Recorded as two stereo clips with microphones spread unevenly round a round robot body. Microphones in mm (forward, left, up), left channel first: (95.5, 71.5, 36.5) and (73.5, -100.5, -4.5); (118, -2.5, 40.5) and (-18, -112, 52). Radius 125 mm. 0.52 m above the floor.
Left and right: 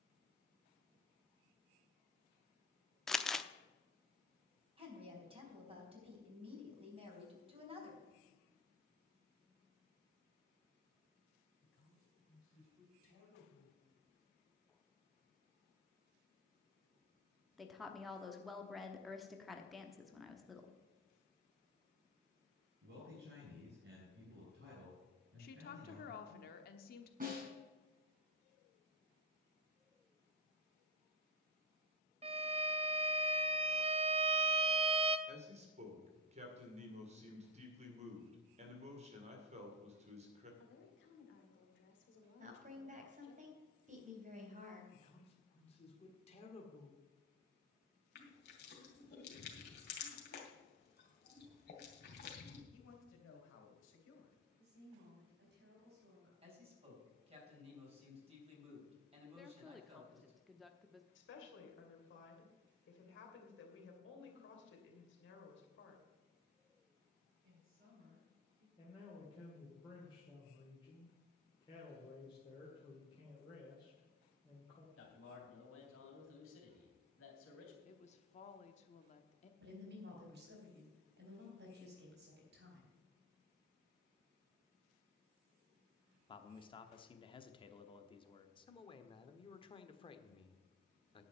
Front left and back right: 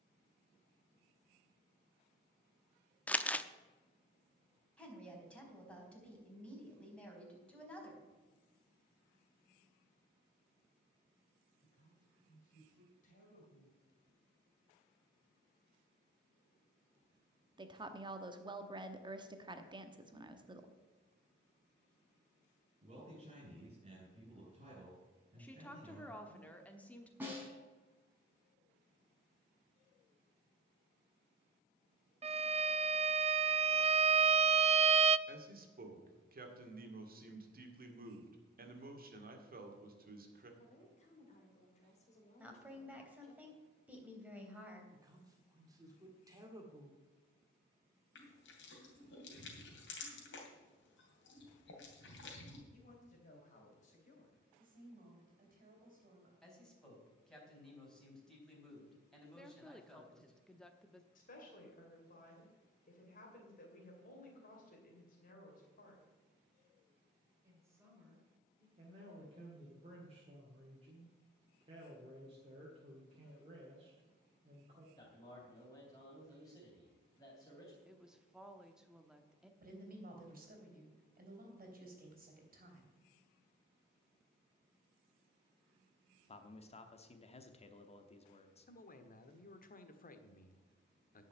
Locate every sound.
3.1 s crumpling: 30° right, 0.7 m
4.8 s a woman speaking: 45° right, 4 m
11.6 s a man speaking: 90° left, 3.5 m
17.6 s a woman speaking: 145° right, 1.0 m
22.8 s a man speaking: 95° right, 5.5 m
25.4 s a woman speaking: 115° left, 1.1 m
27.2 s a snare drum: 60° right, 5 m
32.2 s a violin: 90° right, 0.5 m
35.3 s a man speaking: 125° right, 2 m
40.6 s a woman speaking: 85° left, 2.5 m
42.4 s a woman speaking: 60° right, 3 m
44.9 s a man speaking: 150° left, 1.7 m
48.1 s crushing: 55° left, 2.5 m
52.7 s a man speaking: 90° left, 2.5 m
54.6 s a woman speaking: 100° right, 4 m
56.4 s a man speaking: 45° right, 4.5 m
59.4 s a woman speaking: 35° right, 0.7 m
61.1 s a woman speaking: 75° left, 3 m
67.4 s a woman speaking: 65° right, 6.5 m
68.8 s a man speaking: 160° left, 1.8 m
75.0 s a man speaking: 110° left, 3 m
77.8 s a woman speaking: 130° left, 0.9 m
79.6 s a woman speaking: 105° right, 3.5 m
86.3 s a man speaking: 20° left, 1.0 m
88.7 s a man speaking: 15° left, 1.3 m